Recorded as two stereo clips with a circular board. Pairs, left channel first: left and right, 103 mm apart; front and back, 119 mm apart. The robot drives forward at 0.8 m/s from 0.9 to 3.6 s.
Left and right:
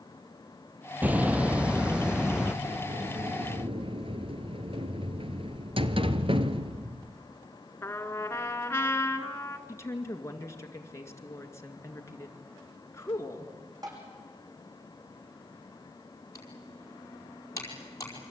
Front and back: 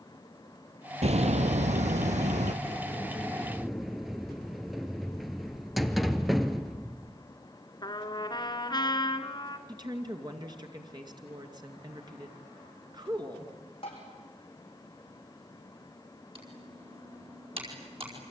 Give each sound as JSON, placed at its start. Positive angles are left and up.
{"t": 1.0, "sound": "a bird", "azimuth_deg": -160, "distance_m": 0.9}
{"t": 2.6, "sound": "a sliding door", "azimuth_deg": -55, "distance_m": 1.4}
{"t": 7.8, "sound": "a trumpet", "azimuth_deg": 30, "distance_m": 1.7}
{"t": 9.7, "sound": "a woman speaking", "azimuth_deg": 145, "distance_m": 2.5}
{"t": 13.8, "sound": "tapping", "azimuth_deg": -40, "distance_m": 6.0}
{"t": 16.4, "sound": "typing on a keyboard", "azimuth_deg": 145, "distance_m": 5.0}